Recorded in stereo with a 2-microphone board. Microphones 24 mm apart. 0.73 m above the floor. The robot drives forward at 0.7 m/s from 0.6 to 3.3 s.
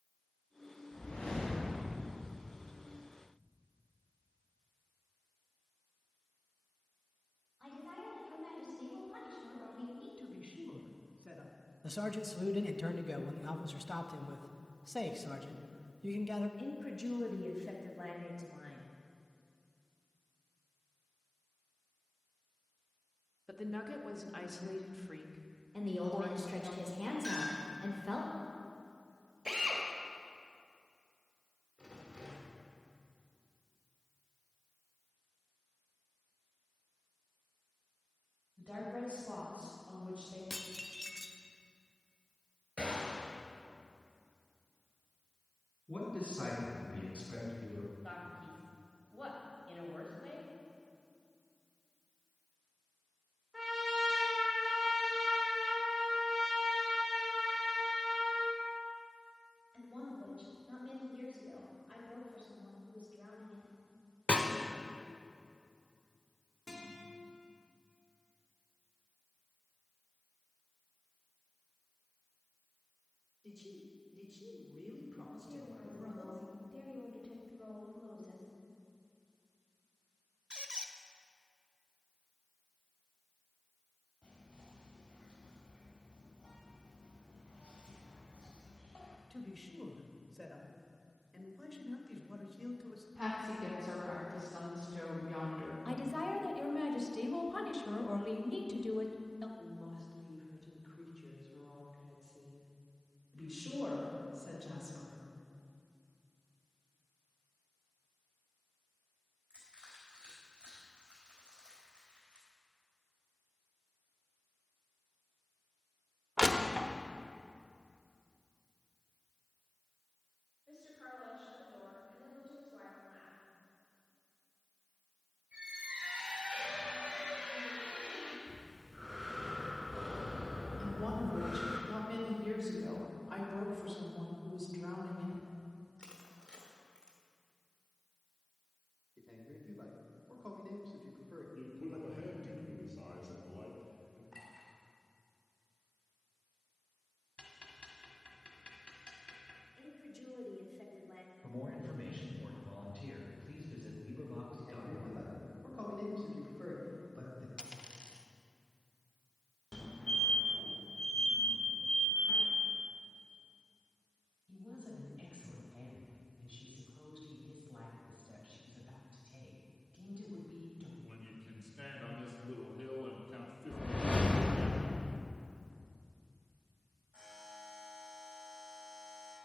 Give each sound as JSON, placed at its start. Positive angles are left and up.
{"t": 0.9, "sound": "a whoosh", "side_deg": 80, "distance_m": 3.0}
{"t": 7.6, "sound": "a woman speaking", "side_deg": -50, "distance_m": 4.0}
{"t": 10.2, "sound": "a man speaking", "side_deg": -65, "distance_m": 1.2}
{"t": 11.8, "sound": "a man speaking", "side_deg": -20, "distance_m": 0.5}
{"t": 16.6, "sound": "a woman speaking", "side_deg": 25, "distance_m": 0.6}
{"t": 23.5, "sound": "a woman speaking", "side_deg": -20, "distance_m": 0.9}
{"t": 25.7, "sound": "a woman speaking", "side_deg": 10, "distance_m": 0.9}
{"t": 27.2, "sound": "a clink", "side_deg": 30, "distance_m": 3.5}
{"t": 29.4, "sound": "a drill", "side_deg": -40, "distance_m": 1.4}
{"t": 31.8, "sound": "a rattle", "side_deg": 45, "distance_m": 1.6}
{"t": 38.6, "sound": "a woman speaking", "side_deg": -70, "distance_m": 3.0}
{"t": 40.5, "sound": "dishes clattering", "side_deg": 15, "distance_m": 0.5}
{"t": 42.8, "sound": "a gunshot", "side_deg": 60, "distance_m": 1.8}
{"t": 45.9, "sound": "a man speaking", "side_deg": 70, "distance_m": 1.6}
{"t": 48.0, "sound": "a man speaking", "side_deg": 60, "distance_m": 3.0}
{"t": 53.5, "sound": "a trumpet", "side_deg": -25, "distance_m": 1.7}
{"t": 59.7, "sound": "a woman speaking", "side_deg": -65, "distance_m": 3.5}
{"t": 64.3, "sound": "a snare drum", "side_deg": 70, "distance_m": 0.8}
{"t": 66.7, "sound": "a guitar", "side_deg": -5, "distance_m": 2.0}
{"t": 73.4, "sound": "a man speaking", "side_deg": -35, "distance_m": 2.5}
{"t": 75.5, "sound": "a woman speaking", "side_deg": 50, "distance_m": 1.3}
{"t": 80.5, "sound": "a squeak", "side_deg": -45, "distance_m": 0.6}
{"t": 84.2, "sound": "whispering", "side_deg": 65, "distance_m": 1.4}
{"t": 89.3, "sound": "a man speaking", "side_deg": 20, "distance_m": 1.2}
{"t": 93.2, "sound": "a woman speaking", "side_deg": -45, "distance_m": 2.5}
{"t": 95.8, "sound": "a woman speaking", "side_deg": 30, "distance_m": 1.0}
{"t": 99.6, "sound": "a woman speaking", "side_deg": 35, "distance_m": 1.8}
{"t": 103.3, "sound": "a woman speaking", "side_deg": 0, "distance_m": 3.5}
{"t": 109.5, "sound": "crushing", "side_deg": -60, "distance_m": 3.5}
{"t": 116.4, "sound": "crushing", "side_deg": -15, "distance_m": 0.6}
{"t": 120.7, "sound": "a woman speaking", "side_deg": 45, "distance_m": 3.0}
{"t": 125.5, "sound": "a squeak", "side_deg": -80, "distance_m": 1.5}
{"t": 128.5, "sound": "breathing", "side_deg": 10, "distance_m": 2.0}
{"t": 130.8, "sound": "a woman speaking", "side_deg": -5, "distance_m": 2.5}
{"t": 136.0, "sound": "crushing", "side_deg": 50, "distance_m": 1.2}
{"t": 139.2, "sound": "a man speaking", "side_deg": -45, "distance_m": 1.7}
{"t": 141.6, "sound": "a man speaking", "side_deg": -5, "distance_m": 1.2}
{"t": 144.3, "sound": "a clink", "side_deg": 30, "distance_m": 1.7}
{"t": 147.4, "sound": "ticking", "side_deg": 65, "distance_m": 1.4}
{"t": 149.8, "sound": "a woman speaking", "side_deg": 15, "distance_m": 1.7}
{"t": 151.4, "sound": "a man speaking", "side_deg": -55, "distance_m": 3.0}
{"t": 154.6, "sound": "a man speaking", "side_deg": 50, "distance_m": 2.0}
{"t": 157.6, "sound": "a dropped coin", "side_deg": 50, "distance_m": 0.6}
{"t": 159.7, "sound": "a fire alarm", "side_deg": 20, "distance_m": 3.0}
{"t": 164.5, "sound": "a woman speaking", "side_deg": -70, "distance_m": 3.5}
{"t": 171.0, "sound": "a man speaking", "side_deg": 15, "distance_m": 1.3}
{"t": 173.7, "sound": "a whoosh", "side_deg": 65, "distance_m": 0.6}
{"t": 177.1, "sound": "a buzzer", "side_deg": -65, "distance_m": 3.5}